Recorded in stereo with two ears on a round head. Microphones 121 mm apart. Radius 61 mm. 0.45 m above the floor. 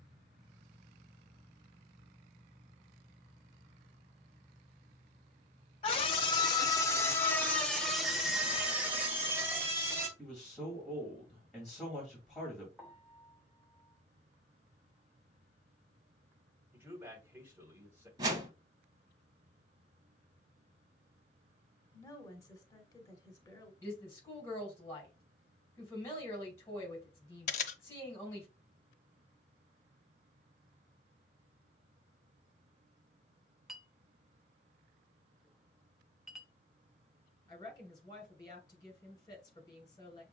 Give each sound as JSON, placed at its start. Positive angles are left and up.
{"t": 5.8, "sound": "a scream", "side_deg": 40, "distance_m": 1.2}
{"t": 10.2, "sound": "a man speaking", "side_deg": 5, "distance_m": 2.5}
{"t": 12.8, "sound": "a piano", "side_deg": -5, "distance_m": 1.4}
{"t": 16.7, "sound": "a man speaking", "side_deg": -15, "distance_m": 3.0}
{"t": 18.2, "sound": "a whoosh", "side_deg": -30, "distance_m": 1.0}
{"t": 21.9, "sound": "a woman speaking", "side_deg": 25, "distance_m": 1.5}
{"t": 23.8, "sound": "a woman speaking", "side_deg": 20, "distance_m": 2.5}
{"t": 27.5, "sound": "a camera shutter", "side_deg": 55, "distance_m": 0.7}
{"t": 33.7, "sound": "a clink", "side_deg": -5, "distance_m": 0.7}
{"t": 37.5, "sound": "a woman speaking", "side_deg": 30, "distance_m": 2.5}